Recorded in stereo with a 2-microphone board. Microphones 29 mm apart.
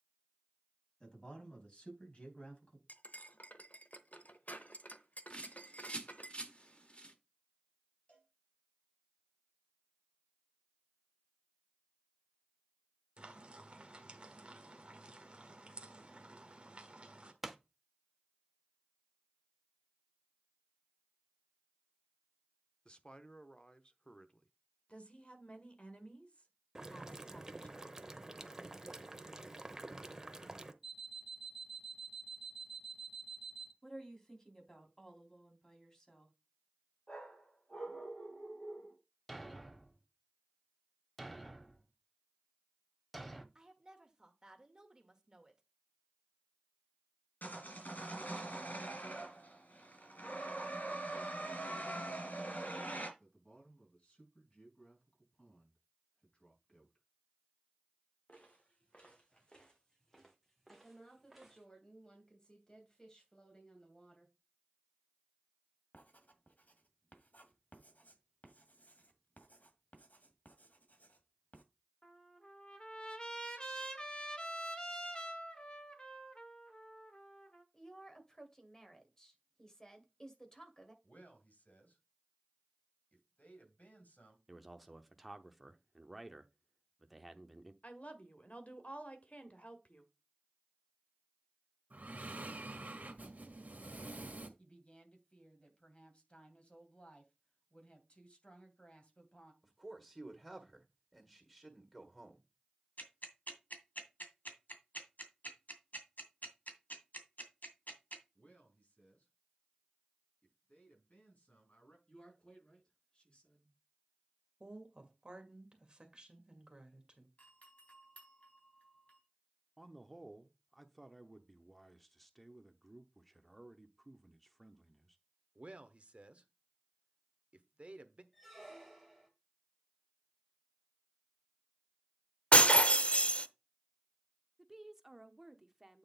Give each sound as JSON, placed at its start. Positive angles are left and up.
{"t": 1.0, "sound": "a man speaking", "side_deg": 35, "distance_m": 4.0}
{"t": 2.9, "sound": "cutlery clinking", "side_deg": 65, "distance_m": 0.9}
{"t": 5.3, "sound": "a bird", "side_deg": 40, "distance_m": 1.6}
{"t": 8.1, "sound": "a cowbell", "side_deg": 55, "distance_m": 4.0}
{"t": 13.2, "sound": "frying", "side_deg": -35, "distance_m": 1.4}
{"t": 17.4, "sound": "a pop", "side_deg": -5, "distance_m": 0.9}
{"t": 22.9, "sound": "a man speaking", "side_deg": 35, "distance_m": 0.9}
{"t": 24.9, "sound": "a woman speaking", "side_deg": 50, "distance_m": 2.0}
{"t": 26.8, "sound": "boiling", "side_deg": -25, "distance_m": 0.8}
{"t": 30.8, "sound": "an alarm clock", "side_deg": -10, "distance_m": 1.6}
{"t": 33.8, "sound": "a woman speaking", "side_deg": 25, "distance_m": 3.0}
{"t": 37.1, "sound": "a dog barking", "side_deg": 50, "distance_m": 4.0}
{"t": 39.3, "sound": "a thud", "side_deg": 0, "distance_m": 1.2}
{"t": 43.5, "sound": "a woman speaking", "side_deg": -30, "distance_m": 1.7}
{"t": 47.4, "sound": "sawing", "side_deg": 80, "distance_m": 3.0}
{"t": 53.2, "sound": "a man speaking", "side_deg": 45, "distance_m": 4.5}
{"t": 58.3, "sound": "footsteps", "side_deg": 60, "distance_m": 2.5}
{"t": 60.7, "sound": "a woman speaking", "side_deg": 25, "distance_m": 3.0}
{"t": 65.9, "sound": "writing", "side_deg": 70, "distance_m": 1.8}
{"t": 72.0, "sound": "a trumpet", "side_deg": 30, "distance_m": 1.4}
{"t": 77.7, "sound": "a woman speaking", "side_deg": 25, "distance_m": 2.0}
{"t": 81.0, "sound": "a man speaking", "side_deg": 65, "distance_m": 3.0}
{"t": 84.5, "sound": "a man speaking", "side_deg": 5, "distance_m": 0.8}
{"t": 87.8, "sound": "a woman speaking", "side_deg": 55, "distance_m": 1.6}
{"t": 91.9, "sound": "breathing", "side_deg": -65, "distance_m": 1.6}
{"t": 94.6, "sound": "a woman speaking", "side_deg": 45, "distance_m": 2.5}
{"t": 99.6, "sound": "a man speaking", "side_deg": -5, "distance_m": 1.7}
{"t": 103.0, "sound": "ticking", "side_deg": 75, "distance_m": 2.5}
{"t": 108.3, "sound": "a man speaking", "side_deg": 65, "distance_m": 5.5}
{"t": 112.1, "sound": "a man speaking", "side_deg": 40, "distance_m": 4.5}
{"t": 114.6, "sound": "a woman speaking", "side_deg": -30, "distance_m": 2.0}
{"t": 117.4, "sound": "a doorbell", "side_deg": 55, "distance_m": 4.0}
{"t": 119.8, "sound": "a man speaking", "side_deg": 10, "distance_m": 0.7}
{"t": 125.5, "sound": "a man speaking", "side_deg": -45, "distance_m": 1.1}
{"t": 128.3, "sound": "a squeak", "side_deg": 5, "distance_m": 3.0}
{"t": 132.5, "sound": "breaking glass", "side_deg": 50, "distance_m": 0.6}
{"t": 134.6, "sound": "a woman speaking", "side_deg": -15, "distance_m": 0.9}